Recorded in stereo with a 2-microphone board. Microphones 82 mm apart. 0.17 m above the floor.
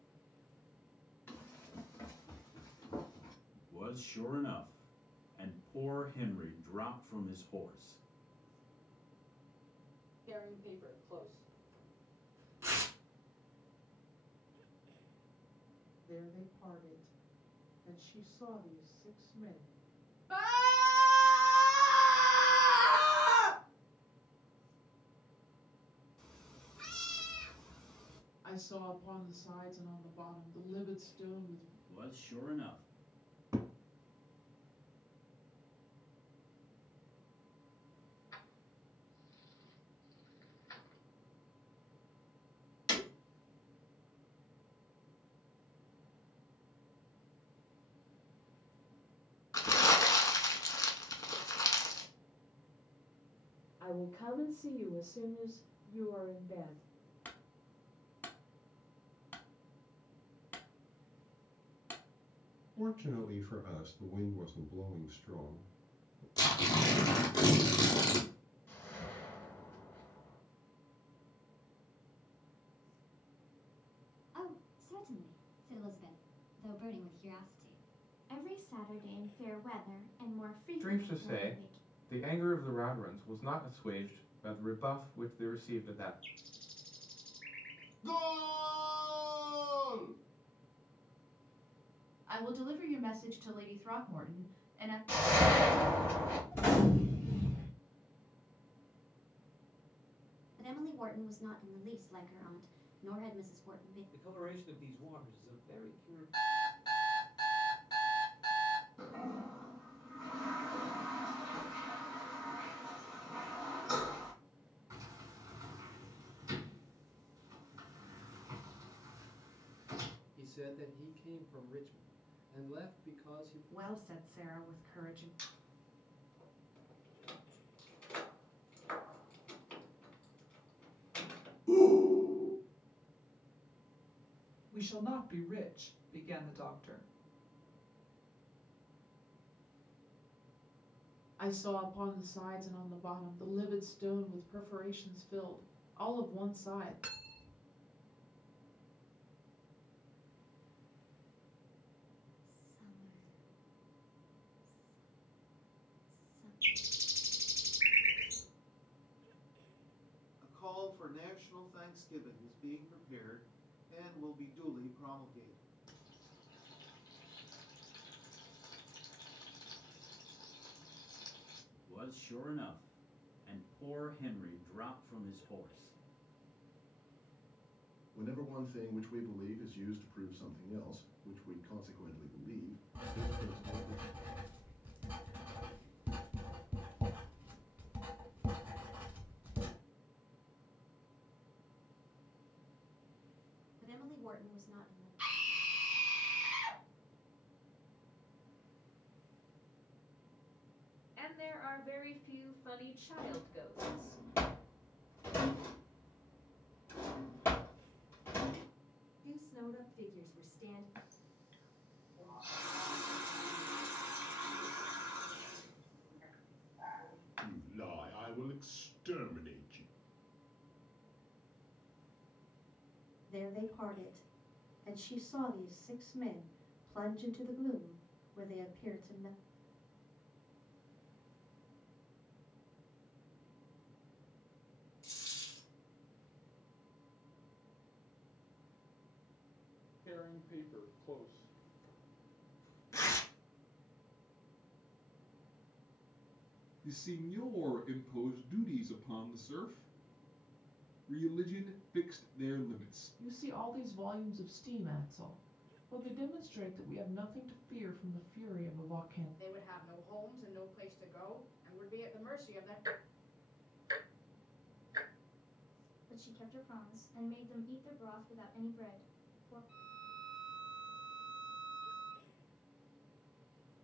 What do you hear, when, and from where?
1.3 s running footsteps: 30° left (ahead or behind), 1.3 m; by 3.4 s 55° left (ahead or behind), 2 m
3.5 s a man speaking: 35° left (ahead or behind), 1.2 m
10.3 s tearing paper: 35° right (ahead or behind), 0.6 m
16.0 s a woman speaking: 30° left (ahead or behind), 1.6 m
20.3 s a shout: 10° right (ahead or behind), 1.3 m
26.2 s a cat meowing: 10° left (ahead or behind), 0.7 m
28.4 s a woman speaking: 45° left (ahead or behind), 1.5 m
31.7 s a man speaking: 10° left (ahead or behind), 2.5 m
33.5 s a cupboard door: 40° right (ahead or behind), 0.9 m
38.3 s keys jangling: 45° left (ahead or behind), 1.5 m
42.9 s breaking glass: 65° left (ahead or behind), 1.5 m
49.5 s crumpling: 45° left (ahead or behind), 0.6 m
53.8 s a woman speaking: 35° left (ahead or behind), 2.0 m
57.2 s a clunk: 25° left (ahead or behind), 0.6 m
62.8 s a man speaking: 20° right (ahead or behind), 1.1 m
66.4 s tearing paper: 55° left (ahead or behind), 1.2 m
68.7 s a whoosh: 30° left (ahead or behind), 0.8 m
74.3 s a woman speaking: centre (ahead or behind), 1.1 m
78.3 s a woman speaking: 20° left (ahead or behind), 1.0 m
80.8 s a man speaking: 35° left (ahead or behind), 1.3 m
86.2 s a bird: 15° left (ahead or behind), 0.8 m
88.0 s a shout: 30° left (ahead or behind), 1.2 m
92.3 s a woman speaking: 30° right (ahead or behind), 1.1 m
95.1 s a whoosh: 20° left (ahead or behind), 2 m
96.5 s a gunshot: 30° left (ahead or behind), 1.8 m
100.6 s a woman speaking: centre (ahead or behind), 1.3 m
104.1 s a man speaking: 30° left (ahead or behind), 2.0 m
106.3 s an alarm clock: 60° left (ahead or behind), 1.3 m
109.0 s a toilet flushing: centre (ahead or behind), 1.9 m
114.9 s a sliding door: 45° right (ahead or behind), 0.8 m
120.4 s a man speaking: centre (ahead or behind), 1.5 m
123.7 s a woman speaking: 15° right (ahead or behind), 1.0 m
125.4 s a squeak: 15° left (ahead or behind), 1.2 m
131.7 s a shout: 40° left (ahead or behind), 1.3 m
134.7 s a woman speaking: 25° left (ahead or behind), 1.8 m
141.4 s a woman speaking: 20° left (ahead or behind), 1.5 m
147.0 s cutlery clinking: 15° right (ahead or behind), 0.9 m
152.4 s whispering: 25° right (ahead or behind), 1.3 m
156.6 s a bird: 35° right (ahead or behind), 0.7 m
160.4 s a man speaking: 15° left (ahead or behind), 1.6 m
165.9 s frying: 50° left (ahead or behind), 1.2 m
171.7 s a man speaking: 30° left (ahead or behind), 1.3 m
178.1 s a man speaking: 15° left (ahead or behind), 2.0 m
182.9 s writing: 25° right (ahead or behind), 0.9 m
193.8 s a woman speaking: 25° right (ahead or behind), 1.6 m
195.2 s a scream: 15° right (ahead or behind), 1.7 m
201.2 s a woman speaking: 25° left (ahead or behind), 1.9 m
203.2 s a drawer: 30° left (ahead or behind), 1.7 m
209.2 s a woman speaking: 40° left (ahead or behind), 2.0 m
210.9 s a running tap: 25° right (ahead or behind), 1.0 m
217.4 s a man speaking: 5° left (ahead or behind), 1.9 m
223.3 s a woman speaking: 15° left (ahead or behind), 1.2 m
235.0 s a dropped coin: 40° left (ahead or behind), 1.5 m
240.1 s tearing paper: 40° left (ahead or behind), 0.6 m
246.8 s a man speaking: 15° left (ahead or behind), 2 m
253.2 s a woman speaking: 25° right (ahead or behind), 1.3 m
259.4 s a woman speaking: 40° left (ahead or behind), 1.5 m
262.9 s ticking: 55° right (ahead or behind), 0.5 m
266.1 s a woman speaking: 45° left (ahead or behind), 1.7 m
269.7 s a violin: 15° right (ahead or behind), 0.9 m